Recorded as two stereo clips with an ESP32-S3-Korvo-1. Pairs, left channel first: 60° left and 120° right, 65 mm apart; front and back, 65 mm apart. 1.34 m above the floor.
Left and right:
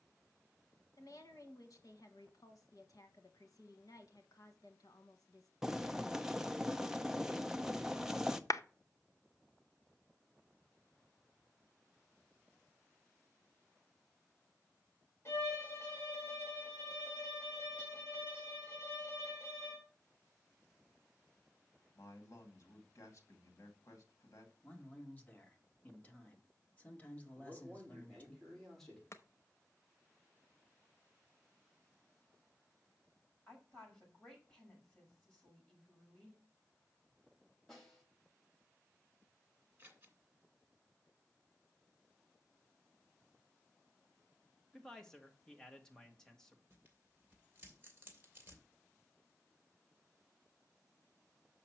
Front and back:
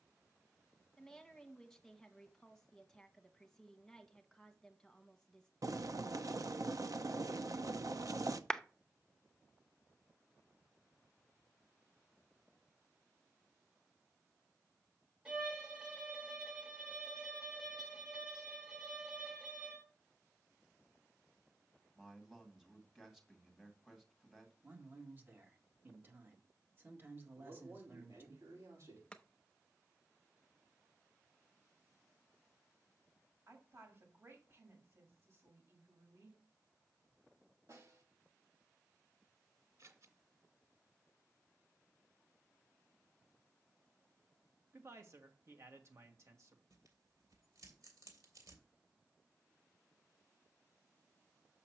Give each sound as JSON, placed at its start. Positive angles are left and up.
{"t": 1.0, "sound": "a woman speaking", "azimuth_deg": 85, "distance_m": 1.6}
{"t": 5.6, "sound": "boiling", "azimuth_deg": 160, "distance_m": 0.7}
{"t": 8.5, "sound": "a clap", "azimuth_deg": 80, "distance_m": 0.5}
{"t": 15.2, "sound": "a violin", "azimuth_deg": 105, "distance_m": 3.5}
{"t": 21.9, "sound": "a man speaking", "azimuth_deg": 95, "distance_m": 2.0}
{"t": 24.6, "sound": "a man speaking", "azimuth_deg": 125, "distance_m": 2.0}
{"t": 27.4, "sound": "a man speaking", "azimuth_deg": 145, "distance_m": 5.0}
{"t": 29.1, "sound": "chopping", "azimuth_deg": 70, "distance_m": 0.8}
{"t": 33.5, "sound": "a woman speaking", "azimuth_deg": 135, "distance_m": 6.5}
{"t": 37.7, "sound": "a snare drum", "azimuth_deg": 145, "distance_m": 5.5}
{"t": 39.8, "sound": "scissors", "azimuth_deg": -175, "distance_m": 2.0}
{"t": 44.7, "sound": "a man speaking", "azimuth_deg": 140, "distance_m": 1.8}
{"t": 46.7, "sound": "tearing paper", "azimuth_deg": -175, "distance_m": 2.5}